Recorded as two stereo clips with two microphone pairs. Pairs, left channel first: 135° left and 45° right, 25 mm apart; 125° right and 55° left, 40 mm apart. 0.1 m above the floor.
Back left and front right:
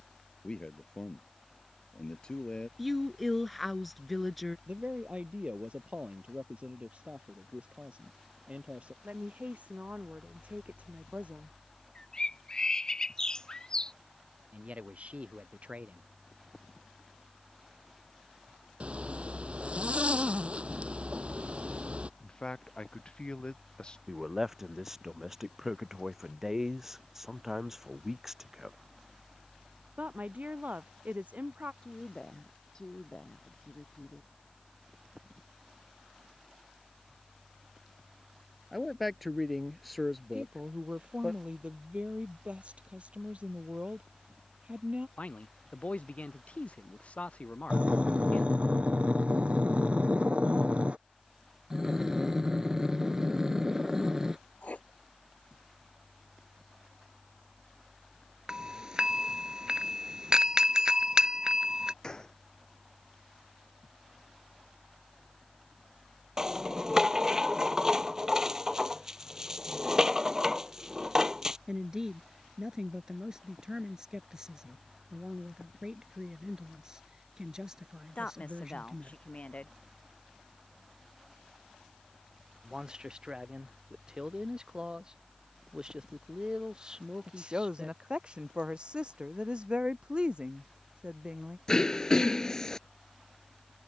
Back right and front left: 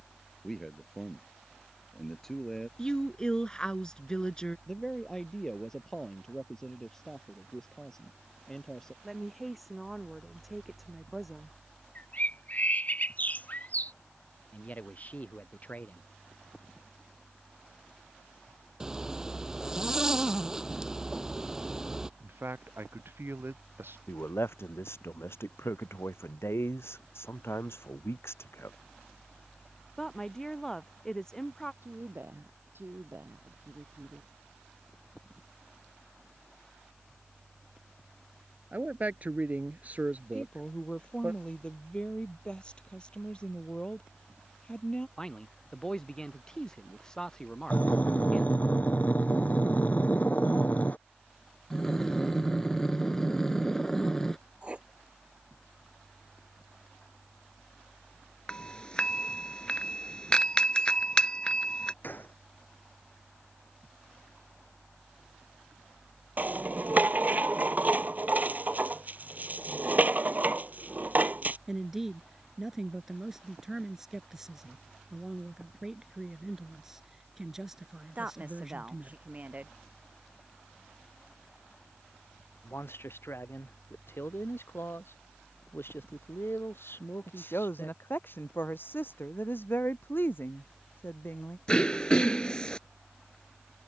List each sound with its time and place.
0.4 s a man speaking: 160° left
2.8 s a woman speaking: 135° right
4.7 s a man speaking: 50° right
9.0 s a woman speaking: 35° right
11.9 s a bird: 170° right
14.5 s a man speaking: 75° right
18.8 s a zipper: 20° right
22.2 s a man speaking: 80° left
24.1 s a man speaking: 125° right
30.0 s a woman speaking: 50° right
31.8 s a woman speaking: 75° left
38.7 s a man speaking: 40° left
40.3 s a woman speaking: 65° right
45.2 s a man speaking: 160° left
47.7 s breathing: 75° right
51.7 s breathing: 65° right
54.6 s writing: 115° left
58.5 s a doorbell: 75° right
62.0 s a gunshot: 165° right
66.4 s a rattle: 15° left
71.7 s a man speaking: 15° right
78.2 s a woman speaking: 105° left
82.6 s a man speaking: 105° right
87.3 s a woman speaking: 95° right
91.7 s throat clearing: straight behind